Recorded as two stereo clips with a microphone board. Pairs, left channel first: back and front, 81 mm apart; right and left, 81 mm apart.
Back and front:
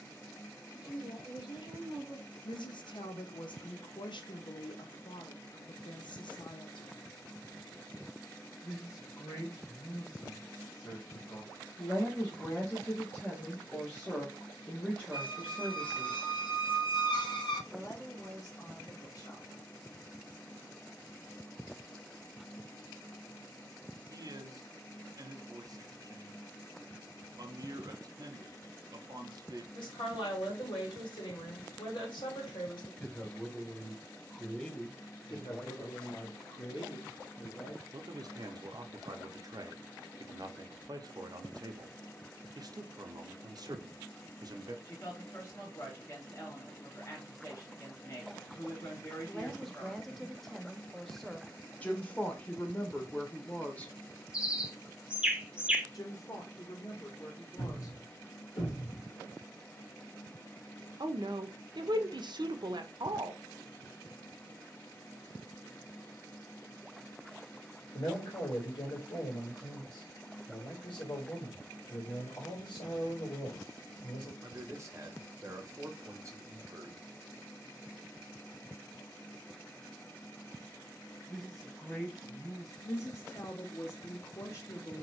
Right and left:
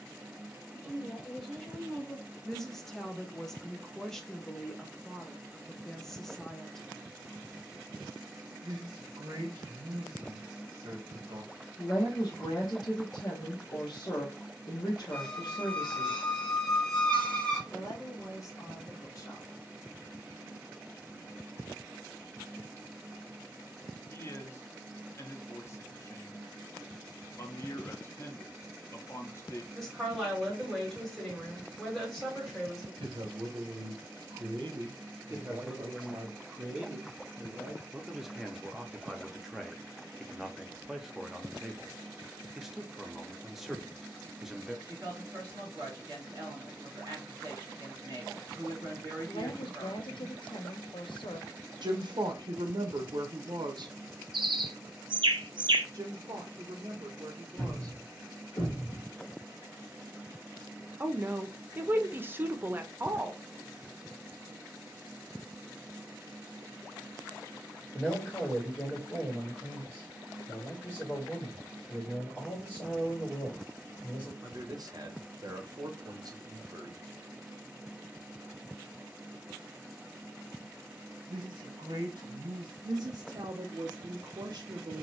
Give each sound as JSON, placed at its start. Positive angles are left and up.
{"t": 0.7, "sound": "a woman speaking", "azimuth_deg": 170, "distance_m": 1.6}
{"t": 2.4, "sound": "a woman speaking", "azimuth_deg": -175, "distance_m": 0.7}
{"t": 8.6, "sound": "a man speaking", "azimuth_deg": 120, "distance_m": 1.1}
{"t": 11.8, "sound": "a woman speaking", "azimuth_deg": -110, "distance_m": 1.0}
{"t": 15.1, "sound": "a squeak", "azimuth_deg": -170, "distance_m": 1.2}
{"t": 17.7, "sound": "a woman speaking", "azimuth_deg": -135, "distance_m": 1.3}
{"t": 24.1, "sound": "a man speaking", "azimuth_deg": -40, "distance_m": 0.6}
{"t": 29.7, "sound": "a woman speaking", "azimuth_deg": -175, "distance_m": 2.0}
{"t": 33.0, "sound": "a man speaking", "azimuth_deg": 100, "distance_m": 1.0}
{"t": 35.3, "sound": "a man speaking", "azimuth_deg": 165, "distance_m": 1.2}
{"t": 37.9, "sound": "a man speaking", "azimuth_deg": 5, "distance_m": 0.7}
{"t": 44.9, "sound": "a woman speaking", "azimuth_deg": 125, "distance_m": 1.7}
{"t": 49.3, "sound": "a woman speaking", "azimuth_deg": -95, "distance_m": 0.7}
{"t": 51.8, "sound": "a woman speaking", "azimuth_deg": 110, "distance_m": 0.8}
{"t": 54.3, "sound": "a bird", "azimuth_deg": 75, "distance_m": 0.5}
{"t": 55.9, "sound": "a woman speaking", "azimuth_deg": 135, "distance_m": 1.1}
{"t": 57.6, "sound": "a thud", "azimuth_deg": -165, "distance_m": 1.9}
{"t": 61.0, "sound": "a woman speaking", "azimuth_deg": 25, "distance_m": 0.6}
{"t": 67.9, "sound": "a man speaking", "azimuth_deg": -170, "distance_m": 1.9}
{"t": 74.4, "sound": "a man speaking", "azimuth_deg": 50, "distance_m": 0.6}
{"t": 81.3, "sound": "a man speaking", "azimuth_deg": 105, "distance_m": 1.0}
{"t": 82.8, "sound": "a woman speaking", "azimuth_deg": 125, "distance_m": 0.5}